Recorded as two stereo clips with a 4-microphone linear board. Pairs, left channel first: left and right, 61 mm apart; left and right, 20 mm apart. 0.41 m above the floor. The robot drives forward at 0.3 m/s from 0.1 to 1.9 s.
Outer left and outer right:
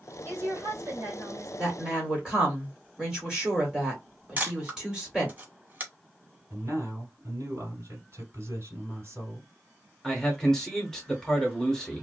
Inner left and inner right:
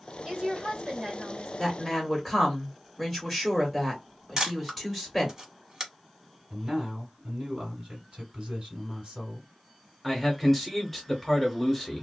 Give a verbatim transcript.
Is your husband at home? That man would come. Wrench was sure of that, but he was too spent. And now a new object took possession of my soul. I have conceived the part of Lucy,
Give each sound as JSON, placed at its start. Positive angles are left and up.
{"t": 0.2, "sound": "a woman speaking", "side_deg": -45, "distance_m": 1.7}
{"t": 1.6, "sound": "a woman speaking", "side_deg": -15, "distance_m": 1.4}
{"t": 4.4, "sound": "a camera shutter", "side_deg": -30, "distance_m": 1.0}
{"t": 6.5, "sound": "a man speaking", "side_deg": -45, "distance_m": 2.0}
{"t": 10.0, "sound": "a man speaking", "side_deg": 10, "distance_m": 0.9}